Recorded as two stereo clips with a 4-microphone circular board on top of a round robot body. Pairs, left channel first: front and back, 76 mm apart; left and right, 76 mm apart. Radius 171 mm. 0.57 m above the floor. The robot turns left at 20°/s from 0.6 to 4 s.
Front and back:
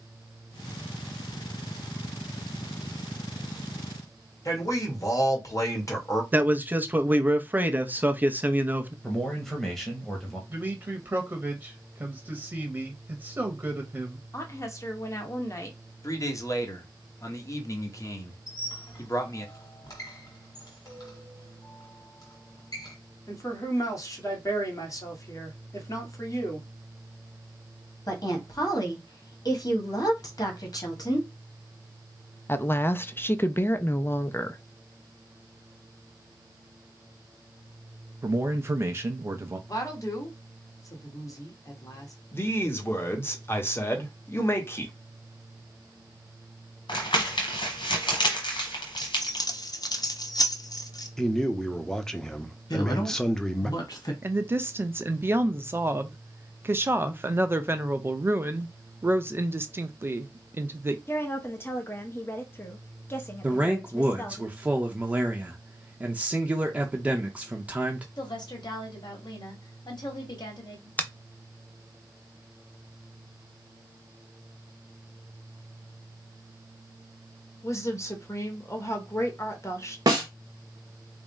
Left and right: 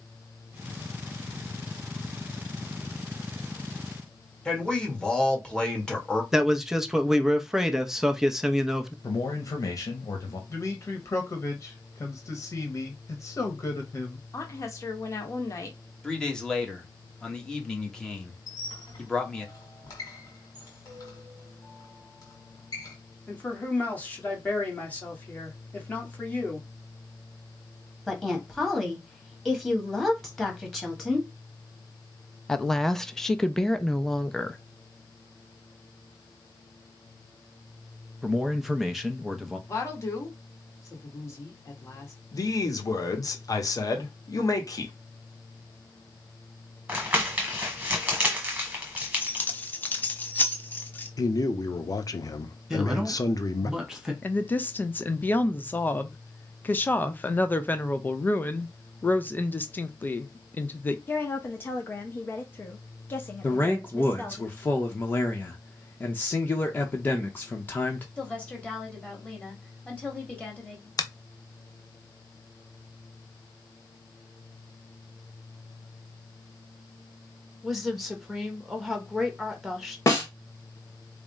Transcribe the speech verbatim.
Can we vol plane to Earth? That was just what we were afraid of, Sofia Semyonovna. For more information or to vol... Dmitry Prokofiev comes to see me. It's so good of him. Aunt Hester went out one night. Three days later, on the evening you came, he brought me a... And for whom else should I bury myself here, if not for you? But Aunt Polly, if you loved Doctor Chilton... At last, she could bear it no longer. For more information or to... That'll do, said the woozy at last. These words, I said, you may keep. He knew we were watching him, yeah, and made sundry much. In the distance and beyond the Zob, Kashaf, another venerable ruin, rose indistinctly into the... Tearing open the telegram, he read it through, guessing at the rank woods were full of malaria and singular epidemics from time to... Sylvester dallied about Lena until he began to make... Wisdom supreme, oh how great art thou...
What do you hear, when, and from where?
4.5 s a man speaking: 15° left, 1.7 m
6.3 s a man speaking: 165° right, 0.8 m
9.0 s a man speaking: 85° left, 1.3 m
10.5 s a man speaking: 120° left, 1.1 m
14.3 s a woman speaking: 45° left, 1.3 m
16.0 s a man speaking: 15° left, 1.2 m
18.5 s a squeak: 45° left, 1.3 m
23.3 s a man speaking: 25° left, 1.7 m
28.1 s a woman speaking: 5° left, 1.8 m
32.5 s a woman speaking: 10° left, 0.6 m
38.2 s a man speaking: 175° right, 0.7 m
39.7 s a woman speaking: 40° left, 1.5 m
42.3 s a man speaking: 55° left, 1.1 m
46.9 s crumpling: 15° right, 1.2 m
49.0 s keys jangling: 25° left, 0.8 m
51.2 s a man speaking: 80° left, 0.8 m
52.7 s a man speaking: 10° right, 1.5 m
54.2 s a woman speaking: 140° left, 0.8 m
61.1 s a woman speaking: 45° left, 1.0 m
63.4 s a man speaking: 125° left, 0.9 m
68.2 s a woman speaking: 15° left, 2 m
71.0 s a finger snap: 65° left, 0.7 m
77.6 s a woman speaking: 5° right, 1.4 m
80.1 s a snare drum: 145° left, 0.6 m